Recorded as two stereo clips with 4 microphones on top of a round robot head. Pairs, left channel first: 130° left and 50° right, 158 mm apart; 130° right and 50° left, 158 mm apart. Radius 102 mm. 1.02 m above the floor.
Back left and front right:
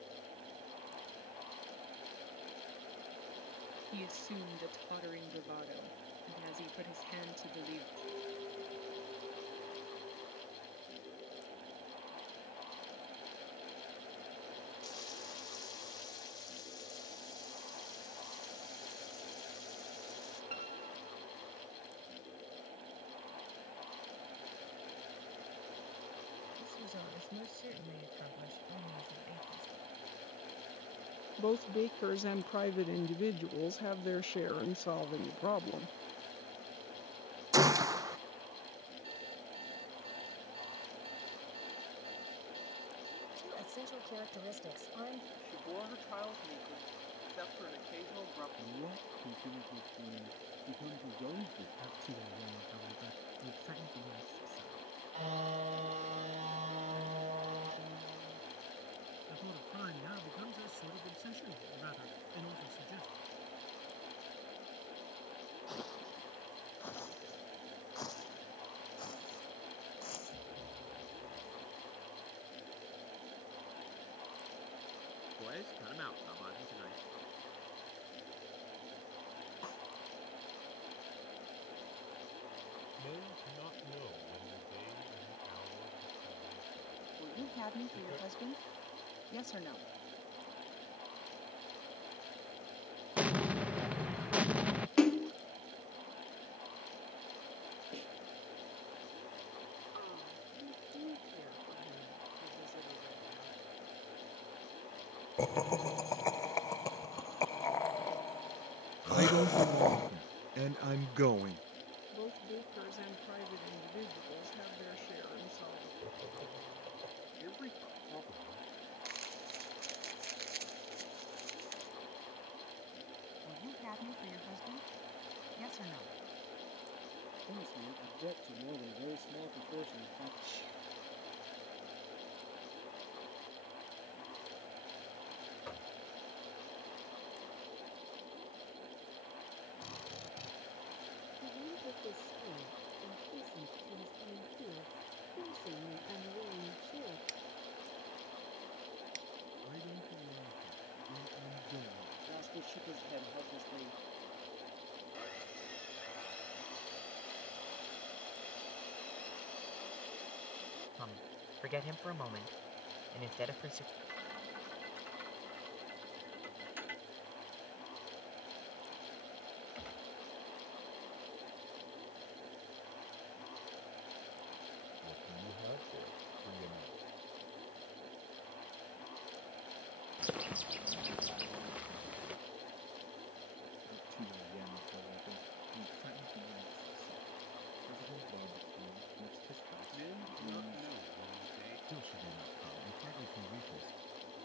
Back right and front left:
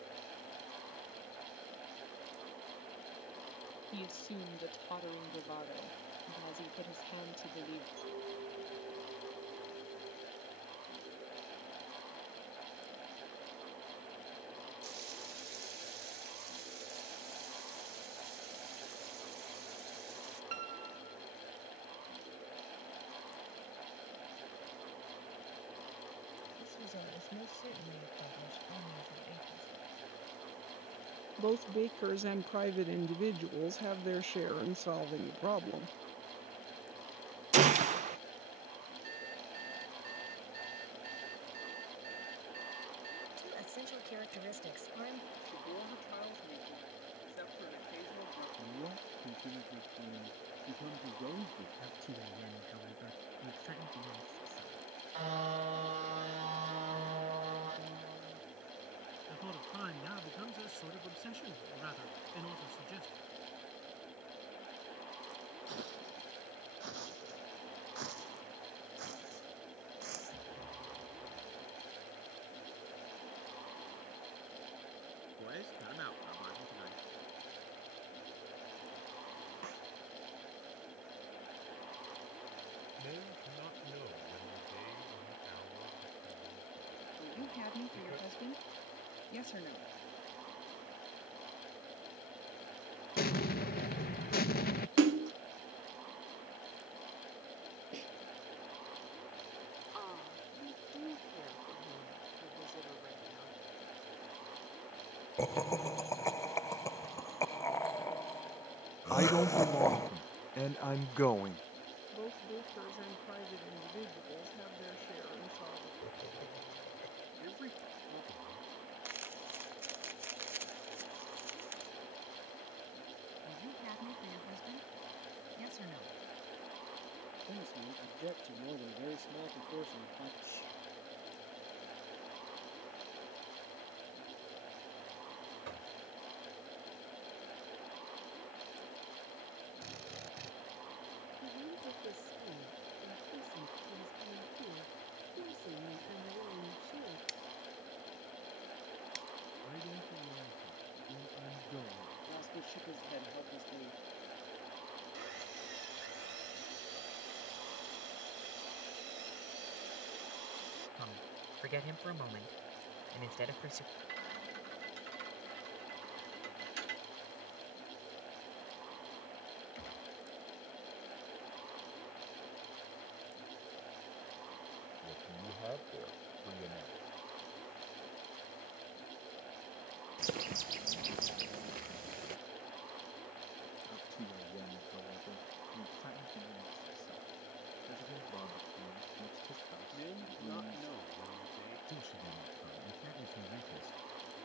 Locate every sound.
3.9 s a woman speaking: 75° right
8.0 s a clink: 25° left
14.8 s frying: 65° left
20.5 s a piano: 5° left
26.6 s a woman speaking: 85° right
31.4 s a woman speaking: 85° left
37.5 s a gunshot: 15° left
39.0 s an alarm clock: 5° left
43.4 s a woman speaking: 20° left
45.3 s a woman speaking: 145° right
48.6 s a man speaking: 5° right
51.8 s a man speaking: 20° left
55.1 s a car horn: straight ahead
59.3 s a man speaking: 35° right
65.7 s footsteps: 40° left; by 70.4 s 75° left
70.3 s a thud: 30° right
75.4 s a man speaking: 40° left
79.6 s a snare drum: 65° left
83.0 s a man speaking: 75° left
87.2 s a woman speaking: 165° right
93.2 s an explosion: 130° right
95.0 s a splash: 45° left
97.9 s a snare drum: 5° left
99.9 s a woman speaking: 35° right
105.4 s laughter: 175° left
109.1 s a man speaking: 55° right
112.1 s a woman speaking: 155° left
116.0 s laughter: 110° right
117.4 s a man speaking: 50° left
119.0 s crumpling: 25° right
123.5 s a woman speaking: 35° left
127.5 s a man speaking: straight ahead
130.4 s whispering: 55° right
135.7 s knocking: 45° left
139.8 s a drill: 70° left
141.4 s a woman speaking: 45° left
147.3 s scissors: 45° right
149.6 s a man speaking: 50° right
152.3 s a woman speaking: 95° right
155.1 s sawing: 45° left
161.0 s a man speaking: 35° left
163.9 s a rattle: 30° left
169.8 s a gunshot: 135° right
175.0 s a man speaking: 35° right
180.2 s a bird: 30° left
183.8 s a man speaking: 65° right
189.9 s a man speaking: 60° right
191.9 s a man speaking: 130° right